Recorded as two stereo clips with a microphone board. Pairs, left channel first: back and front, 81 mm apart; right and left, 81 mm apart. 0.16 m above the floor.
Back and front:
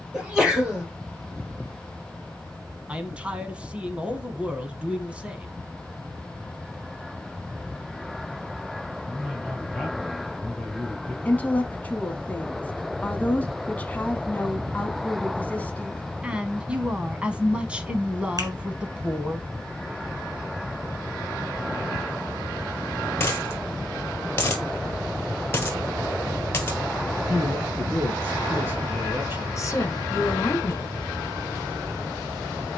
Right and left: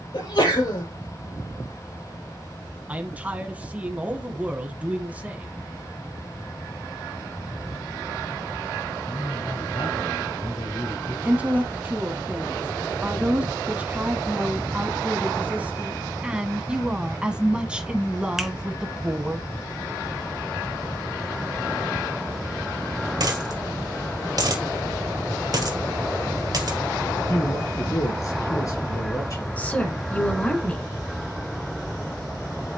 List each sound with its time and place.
0.1 s a sneeze: 80° right, 4.5 m
2.9 s a man speaking: 55° left, 1.1 m
9.1 s a man speaking: 90° right, 6 m
11.2 s a woman speaking: 135° left, 1.2 m
16.2 s a woman speaking: 45° left, 1.0 m
18.4 s a finger snap: 5° left, 2 m
23.2 s a dropped coin: 120° left, 1.7 m
27.3 s a man speaking: 55° right, 1.6 m
29.6 s a woman speaking: 155° right, 1.4 m